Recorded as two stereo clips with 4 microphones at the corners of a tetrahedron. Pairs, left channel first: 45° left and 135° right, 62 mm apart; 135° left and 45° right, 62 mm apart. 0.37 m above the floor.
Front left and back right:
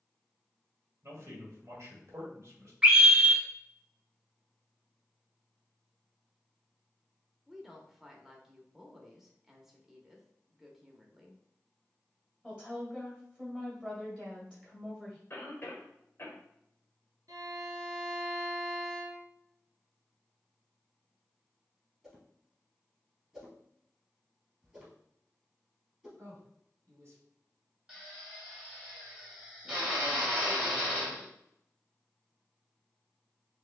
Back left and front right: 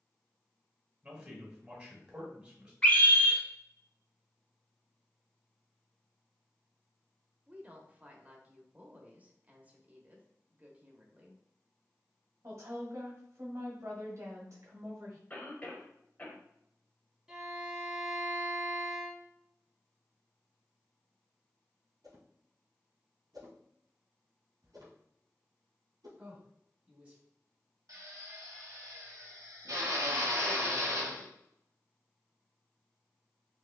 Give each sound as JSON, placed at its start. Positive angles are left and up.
{"t": 1.0, "sound": "a man speaking", "azimuth_deg": -105, "distance_m": 1.7}
{"t": 2.8, "sound": "a scream", "azimuth_deg": 175, "distance_m": 1.1}
{"t": 7.5, "sound": "a woman speaking", "azimuth_deg": -55, "distance_m": 0.9}
{"t": 12.4, "sound": "a woman speaking", "azimuth_deg": -60, "distance_m": 1.7}
{"t": 15.3, "sound": "a cough", "azimuth_deg": 80, "distance_m": 1.2}
{"t": 17.3, "sound": "a violin", "azimuth_deg": -120, "distance_m": 1.4}
{"t": 22.0, "sound": "a whoosh", "azimuth_deg": -60, "distance_m": 2.0}
{"t": 26.2, "sound": "a man speaking", "azimuth_deg": -105, "distance_m": 2.0}
{"t": 27.9, "sound": "a drill", "azimuth_deg": -60, "distance_m": 1.7}